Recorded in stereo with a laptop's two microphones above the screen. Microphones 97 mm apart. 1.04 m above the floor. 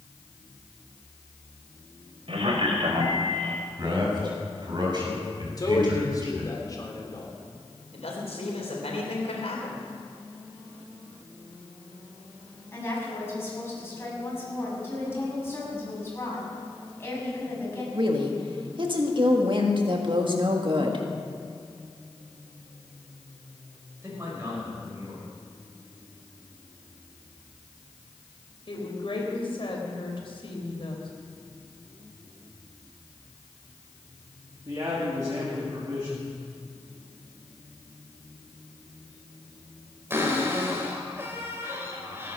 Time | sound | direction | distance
2.3 | a man speaking | 65° right (ahead or behind) | 4.5 m
3.8 | a man speaking | 45° right (ahead or behind) | 7 m
5.6 | a man speaking | 35° left (ahead or behind) | 3.5 m
7.9 | a man speaking | 85° left | 4 m
12.7 | a woman speaking | 25° left (ahead or behind) | 7.5 m
17.9 | a woman speaking | 50° right (ahead or behind) | 1.6 m
24.0 | a man speaking | 25° right (ahead or behind) | 5.5 m
28.7 | a woman speaking | 60° left (ahead or behind) | 3.5 m
34.6 | a man speaking | 40° right (ahead or behind) | 2 m
40.1 | a cupboard door | 25° right (ahead or behind) | 3.5 m